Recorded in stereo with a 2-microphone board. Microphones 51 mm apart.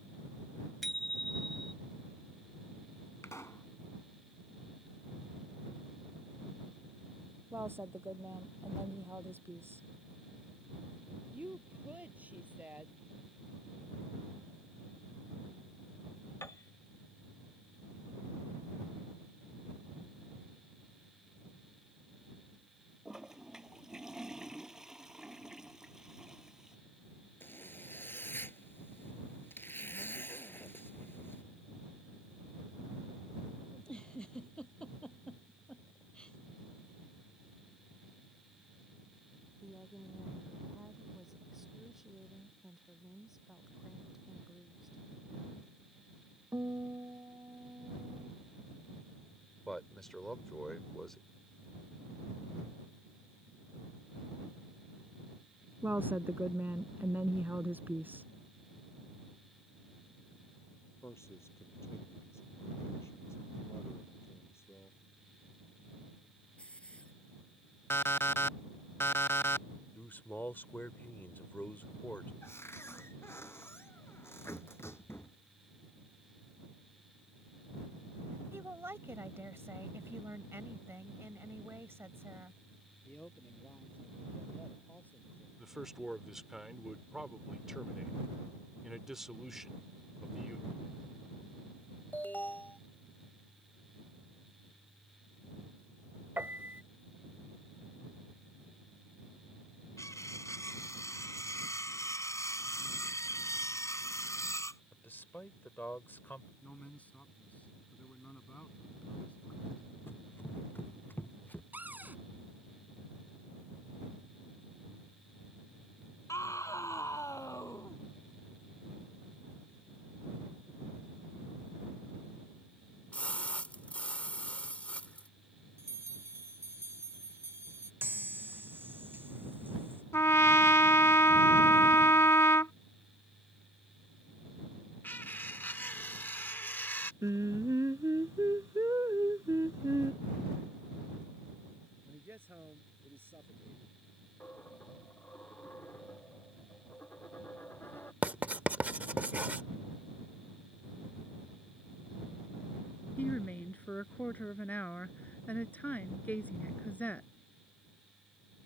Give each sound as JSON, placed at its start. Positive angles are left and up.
{"t": 0.8, "sound": "a bicycle bell", "side_deg": 5}
{"t": 3.2, "sound": "a pop", "side_deg": 60}
{"t": 7.5, "sound": "a woman speaking", "side_deg": -50}
{"t": 11.3, "sound": "a woman speaking", "side_deg": -30}
{"t": 16.4, "sound": "a piano", "side_deg": 65}
{"t": 23.1, "sound": "a toilet flushing", "side_deg": -10}
{"t": 27.4, "sound": "a zipper", "side_deg": 45}
{"t": 33.7, "sound": "a giggle", "side_deg": 15}
{"t": 39.6, "sound": "a woman speaking", "side_deg": -5}
{"t": 46.5, "sound": "a guitar", "side_deg": -70}
{"t": 49.7, "sound": "a man speaking", "side_deg": 5}
{"t": 55.8, "sound": "a woman speaking", "side_deg": -40}
{"t": 61.0, "sound": "a man speaking", "side_deg": 55}
{"t": 66.6, "sound": "a hiss", "side_deg": 20}
{"t": 67.9, "sound": "an alarm clock", "side_deg": 55}
{"t": 70.0, "sound": "a man speaking", "side_deg": 40}
{"t": 72.4, "sound": "a cupboard door", "side_deg": 50}
{"t": 78.5, "sound": "a woman speaking", "side_deg": -55}
{"t": 83.0, "sound": "a man speaking", "side_deg": 35}
{"t": 85.6, "sound": "a man speaking", "side_deg": -10}
{"t": 92.1, "sound": "an alarm", "side_deg": 40}
{"t": 96.4, "sound": "a piano", "side_deg": -40}
{"t": 100.0, "sound": "cutlery clinking", "side_deg": 80}
{"t": 104.9, "sound": "a man speaking", "side_deg": 40}
{"t": 106.6, "sound": "a man speaking", "side_deg": 30}
{"t": 110.1, "sound": "running footsteps", "side_deg": 45}
{"t": 111.7, "sound": "a cupboard door", "side_deg": -35}
{"t": 116.3, "sound": "a scream", "side_deg": 75}
{"t": 123.1, "sound": "a splash", "side_deg": 25}
{"t": 125.8, "sound": "a bell", "side_deg": -65}
{"t": 128.0, "sound": "a chime", "side_deg": -40}
{"t": 130.1, "sound": "a trumpet", "side_deg": 60}
{"t": 135.0, "sound": "cutlery clinking", "side_deg": 40}
{"t": 137.2, "sound": "singing", "side_deg": -75}
{"t": 142.1, "sound": "a man speaking", "side_deg": -45}
{"t": 144.4, "sound": "a dropped coin", "side_deg": 45}
{"t": 148.2, "sound": "writing", "side_deg": -30}
{"t": 153.2, "sound": "a woman speaking", "side_deg": 30}